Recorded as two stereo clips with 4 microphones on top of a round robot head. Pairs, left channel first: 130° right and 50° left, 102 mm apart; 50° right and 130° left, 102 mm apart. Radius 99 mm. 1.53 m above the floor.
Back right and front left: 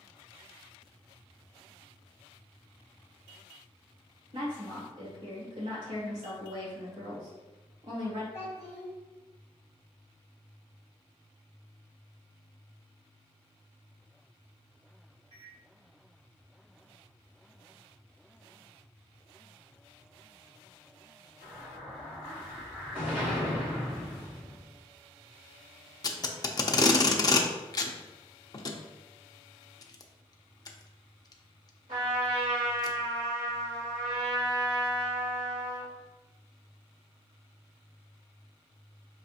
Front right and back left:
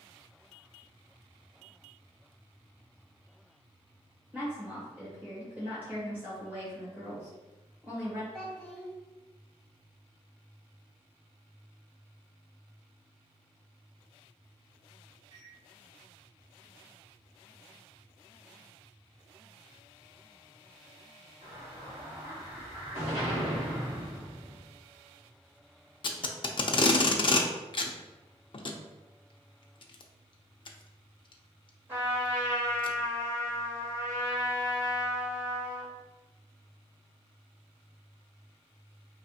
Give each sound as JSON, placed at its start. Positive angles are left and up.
{"t": 4.3, "sound": "a woman speaking", "azimuth_deg": 60, "distance_m": 1.6}
{"t": 8.3, "sound": "a child speaking", "azimuth_deg": -125, "distance_m": 0.7}
{"t": 15.3, "sound": "a microwave", "azimuth_deg": 75, "distance_m": 2.0}
{"t": 21.4, "sound": "an explosion", "azimuth_deg": 85, "distance_m": 1.5}
{"t": 26.0, "sound": "tape being pulled", "azimuth_deg": -80, "distance_m": 0.5}
{"t": 31.9, "sound": "a trumpet", "azimuth_deg": 65, "distance_m": 1.9}